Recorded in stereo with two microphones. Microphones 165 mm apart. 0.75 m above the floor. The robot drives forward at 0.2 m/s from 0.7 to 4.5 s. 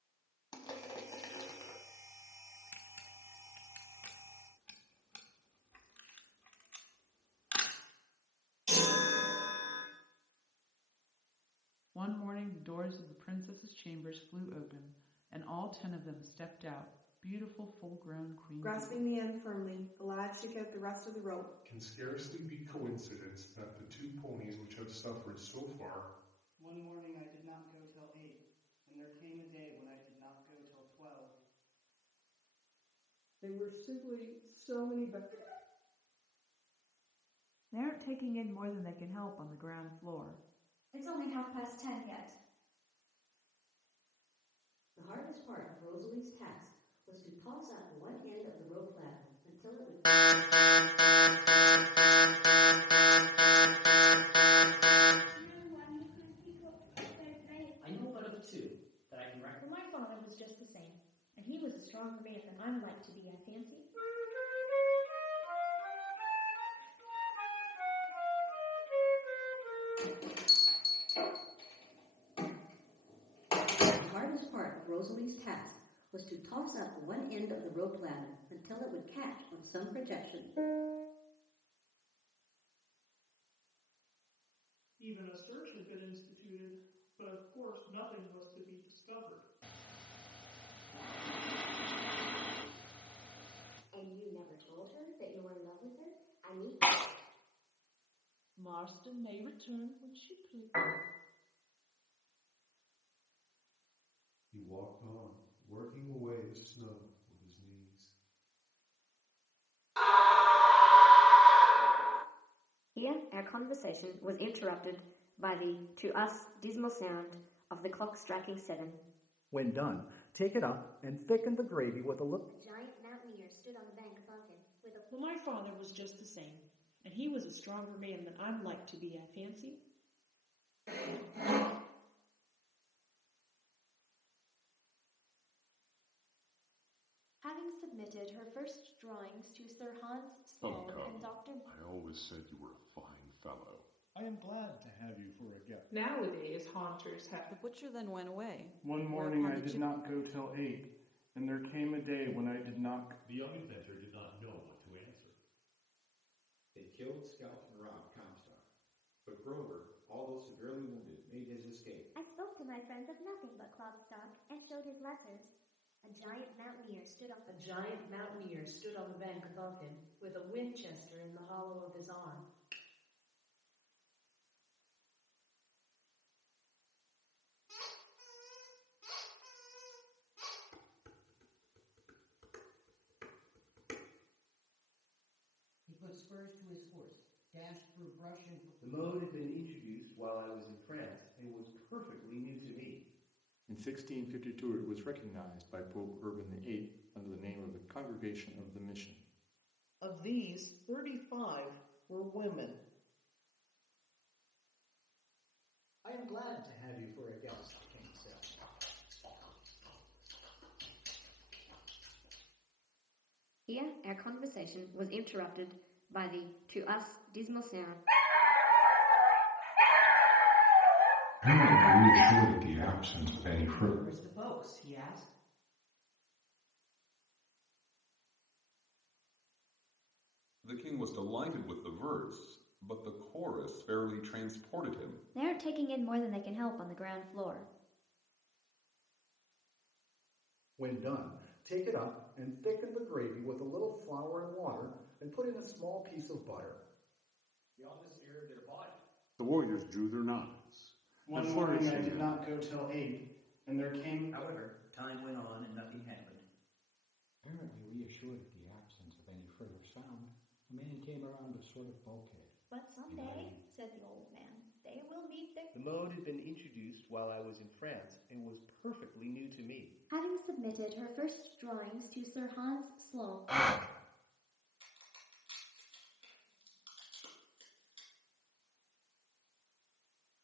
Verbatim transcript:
One morning, the doors of the princess's chambers flew open, and all ten of them stepped out, beautiful, full-grown queens. Grasping the end firmly, the lads took out the rest of the rope. It can scarcely be coincidence that the two ponies which have suffered so far. One morning I did not go till eight, and there came a day when I did not go till twelve. They were simply so many better. They aren't taking in more than they can help on the ground floor. It's only half past ten yet. The hardest part of Rosalie's task was to toss out one end of the rope ladder until it would... I know but of two that I can reckon. Well, my father was just the same, and he was a stronger man than I'm like to be, I fancy. The hardest part of Rosalie's task was to toss up one end of the rope ladder until it would catch on some projection. Even a search had been instituted, but of course nothing was to be discovered. And you never told her that you were in love with her? I mean... Marston may return when she pleases. He walked on, working away the snow with his knees. Here, our conversation was interrupted by the, to us, dismal sound of the clock striking seven. When done, take it up and thicken the gravy with a little... A giant mountaineer stood on the bank above him with a... Well, my father was just the same, and he was a stronger man than I'm like to be, I fancy. Having submitted her first drawings to Sir Hans Sloane oh, and Doctor I always said you were a fine fellow. I am glad to have you for a guest. Nowadays, haunters have... The butcher then went away. One morning I did you... not go till eight, and there came a day when I did not... The young inventor did not know what to answer. They killed, scalped, and robbed Comstock. But Grover, although severely wounded, made his escape. I spoke to my friends of nothing but Comstock and showed his letters. A giant mountaineer stood up. A giant mountaineer stood on the bank above him, with a Winchester in the hollow of his arm. He put spurs to his horse, dashed through brush and... The mode had been introduced while I was in France and was perfectly new to me. In sixteen fifty-two, it was recognized by Pope Urban the eighth under the name of the Congregation of the Mission. Of these, thirty-five were women. I am glad to have you for a guest, King Seth. Here, our conversation was interrupted by the, to us, dismal sound. I am reassured at the absence of any further. Where's the folks? He asked. The king was delighted with the verse, but the chorus fairly transported him. They aren't taking in more than they can help on the ground floor. When done, take it up and thicken the gravy with a little flour and water and put in a small piece of butter. The officers aired their body. The warriors drew their knives. One morning I did not go till eight, and there came... However, time went on and nothing happened. Apparently reassured at the absence of any further sound, a man came around a sort of bulkhead. But someday, said the old man, they will meet their... The mode had been introduced while I was in France, and was perfectly new to me. Having submitted her first drawings to Sir Hans Sloane...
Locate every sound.
0.5 s crushing: 25° left (ahead or behind), 1.4 m
2.7 s a camera shutter: 10° left (ahead or behind), 0.7 m
8.7 s a chime: 50° right (ahead or behind), 3.5 m
11.9 s a woman speaking: 5° left (ahead or behind), 0.8 m
18.6 s a woman speaking: 15° left (ahead or behind), 2 m
21.6 s a man speaking: 75° right (ahead or behind), 4 m
26.6 s a man speaking: 65° right (ahead or behind), 4.5 m
33.4 s a woman speaking: 20° right (ahead or behind), 1.4 m
35.3 s a giggle: 60° right (ahead or behind), 4.5 m
37.7 s a woman speaking: 15° left (ahead or behind), 0.8 m
40.9 s a woman speaking: 20° right (ahead or behind), 3.5 m
45.0 s a woman speaking: 20° left (ahead or behind), 3.5 m
50.0 s an alarm: 25° left (ahead or behind), 1.4 m
55.3 s a child speaking: 40° left (ahead or behind), 3 m
57.8 s a man speaking: 5° left (ahead or behind), 3.5 m
59.6 s a woman speaking: 50° left (ahead or behind), 1.1 m
63.9 s a flute: 10° right (ahead or behind), 1.7 m
70.0 s a bell: 35° left (ahead or behind), 1.3 m
74.0 s a woman speaking: 60° right (ahead or behind), 2 m
80.6 s a piano: 60° right (ahead or behind), 0.9 m
85.0 s a woman speaking: 55° left (ahead or behind), 3 m
89.6 s breathing: 5° left (ahead or behind), 0.6 m
93.9 s a woman speaking: 25° left (ahead or behind), 3 m
96.8 s tearing paper: 10° left (ahead or behind), 1.1 m
98.6 s a woman speaking: 35° right (ahead or behind), 1.2 m
100.7 s a piano: 15° right (ahead or behind), 4 m
104.5 s a man speaking: 40° left (ahead or behind), 5 m
110.0 s a scream: centre (ahead or behind), 0.6 m
113.0 s a woman speaking: 15° left (ahead or behind), 0.9 m
119.5 s a man speaking: 15° left (ahead or behind), 0.6 m
122.5 s a woman speaking: 60° right (ahead or behind), 1.9 m
125.1 s a woman speaking: 45° right (ahead or behind), 1.1 m
130.9 s sawing: 70° right (ahead or behind), 1.4 m
137.4 s a woman speaking: 5° right (ahead or behind), 1.4 m
140.6 s a man speaking: 30° right (ahead or behind), 0.8 m
144.2 s a man speaking: 50° left (ahead or behind), 0.8 m
145.9 s a woman speaking: 25° left (ahead or behind), 1.0 m
147.5 s a woman speaking: 5° right (ahead or behind), 0.5 m
148.8 s a man speaking: 15° right (ahead or behind), 1.2 m
153.2 s a man speaking: 55° right (ahead or behind), 3 m
156.8 s a man speaking: 75° right (ahead or behind), 3 m
162.2 s a woman speaking: 10° left (ahead or behind), 1.4 m
166.0 s a woman speaking: 45° right (ahead or behind), 1.4 m
167.5 s a woman speaking: 75° right (ahead or behind), 2.5 m
172.7 s a finger snap: 60° right (ahead or behind), 1.4 m
177.7 s a squeak: 10° left (ahead or behind), 5.5 m
180.7 s dishes clattering: 80° right, 1.5 m
185.9 s a man speaking: 70° right (ahead or behind), 4 m
188.8 s a man speaking: 60° left (ahead or behind), 4 m
193.7 s a man speaking: centre (ahead or behind), 1.2 m
200.0 s a woman speaking: 50° left (ahead or behind), 0.9 m
206.0 s a man speaking: 25° left (ahead or behind), 2 m
207.5 s chewing: 70° right (ahead or behind), 2.5 m
213.7 s a woman speaking: 55° right (ahead or behind), 0.8 m
218.1 s a dog barking: 70° right (ahead or behind), 1.0 m
221.4 s a man speaking: 80° right, 4.5 m
224.0 s a man speaking: 40° left (ahead or behind), 5.5 m
230.6 s a man speaking: 40° right (ahead or behind), 1.4 m
235.3 s a woman speaking: 5° left (ahead or behind), 0.8 m
240.8 s a man speaking: 70° right (ahead or behind), 2 m
247.8 s a man speaking: 65° right (ahead or behind), 4.5 m
249.4 s a man speaking: 20° right (ahead or behind), 0.7 m
251.3 s a man speaking: centre (ahead or behind), 5 m
254.3 s a man speaking: 15° left (ahead or behind), 3.5 m
257.4 s a man speaking: 35° left (ahead or behind), 0.8 m
262.7 s a woman speaking: 50° right (ahead or behind), 1.4 m
265.7 s a man speaking: 50° left (ahead or behind), 0.7 m
270.1 s a woman speaking: 30° right (ahead or behind), 1.3 m
273.5 s a gasp: centre (ahead or behind), 0.6 m
274.8 s a crack: 30° right (ahead or behind), 3 m